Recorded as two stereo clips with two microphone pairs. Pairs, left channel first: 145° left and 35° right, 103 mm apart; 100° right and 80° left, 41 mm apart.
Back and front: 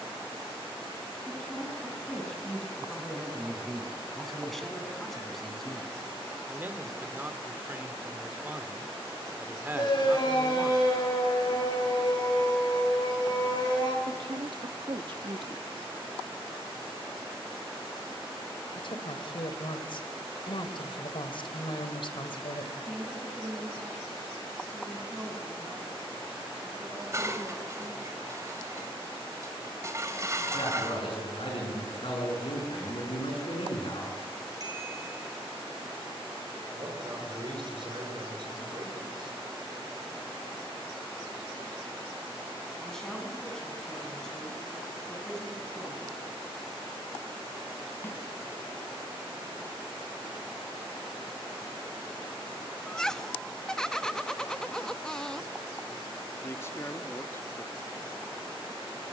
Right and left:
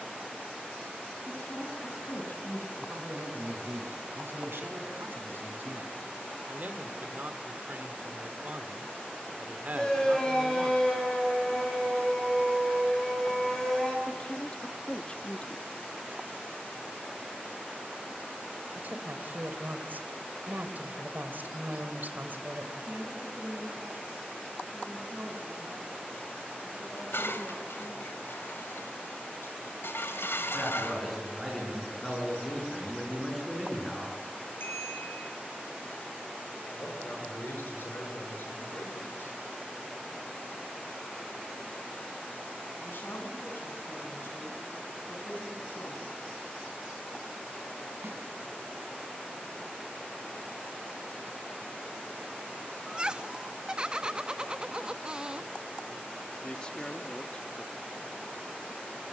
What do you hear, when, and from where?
1.3 s a woman speaking: 135° right, 5.5 m
2.8 s a man speaking: 60° left, 6 m
6.5 s a man speaking: 35° left, 1.5 m
9.8 s a shout: 170° right, 4 m
14.1 s a woman speaking: 45° right, 1.1 m
18.8 s a woman speaking: 120° left, 2.5 m
22.8 s a woman speaking: 40° left, 6.5 m
26.9 s dishes clattering: 95° right, 2.5 m
30.5 s a man speaking: 175° left, 9 m
34.6 s a bicycle bell: 85° right, 8.5 m
36.7 s a man speaking: 75° right, 10 m
42.8 s a woman speaking: 130° right, 7.5 m
48.0 s a snare drum: 85° left, 4 m
52.9 s laughter: 75° left, 0.5 m
56.4 s a man speaking: 160° right, 1.4 m